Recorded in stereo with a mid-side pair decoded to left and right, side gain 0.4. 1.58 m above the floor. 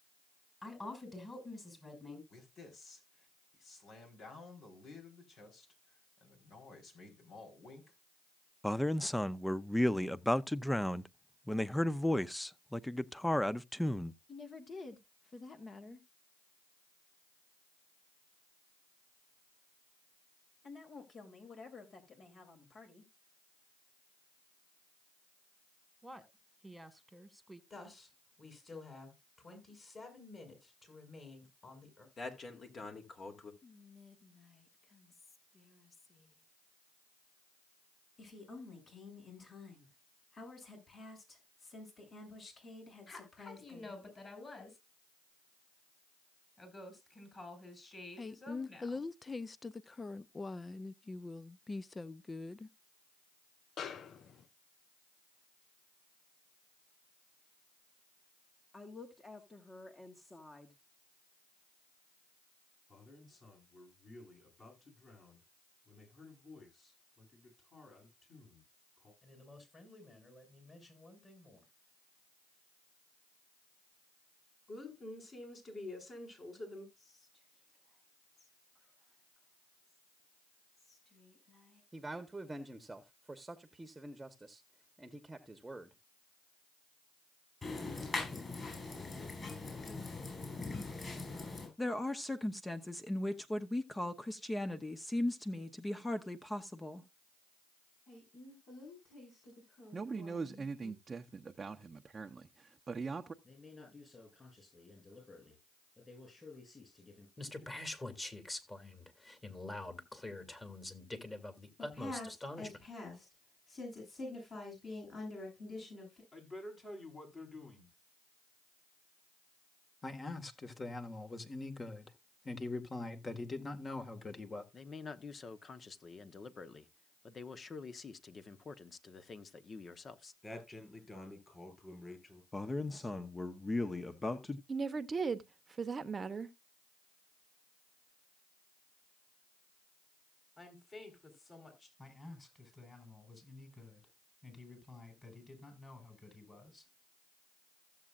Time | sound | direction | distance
0.6 | a woman speaking | 30° left | 6.5 m
2.3 | a man speaking | 65° left | 4.5 m
8.6 | a man speaking | 5° left | 0.6 m
14.3 | a woman speaking | 40° left | 1.6 m
20.6 | a woman speaking | 55° left | 3 m
26.0 | a woman speaking | 5° right | 1.8 m
27.7 | a woman speaking | 35° left | 7 m
32.2 | a man speaking | 45° left | 3 m
33.6 | whispering | 45° left | 1.9 m
38.2 | a woman speaking | 50° left | 7 m
43.1 | a woman speaking | 30° left | 7.5 m
46.6 | a woman speaking | 30° left | 6 m
48.2 | a woman speaking | 25° left | 0.6 m
53.8 | a snare drum | 60° left | 0.8 m
58.7 | a woman speaking | 25° left | 1.8 m
62.9 | a man speaking | 45° left | 10 m
69.2 | a man speaking | 35° left | 6 m
74.7 | a woman speaking | 40° left | 6 m
77.0 | whispering | 55° left | 7.5 m
81.9 | a man speaking | 15° right | 1.2 m
87.6 | ticking | 30° left | 9.5 m
91.8 | a woman speaking | 15° left | 0.8 m
98.1 | a woman speaking | 60° left | 5.5 m
99.9 | a man speaking | 35° right | 0.7 m
103.4 | a man speaking | 25° left | 8 m
107.4 | a man speaking | 20° left | 2.5 m
111.8 | a woman speaking | 45° left | 8.5 m
116.3 | a man speaking | 40° left | 5 m
120.0 | a man speaking | 30° left | 1.8 m
124.7 | a man speaking | 40° left | 1.1 m
130.4 | a man speaking | 20° left | 5.5 m
132.5 | a man speaking | 20° left | 1.0 m
134.7 | a woman speaking | 40° right | 1.0 m
140.6 | a woman speaking | 30° left | 4 m
142.0 | a man speaking | 25° left | 5.5 m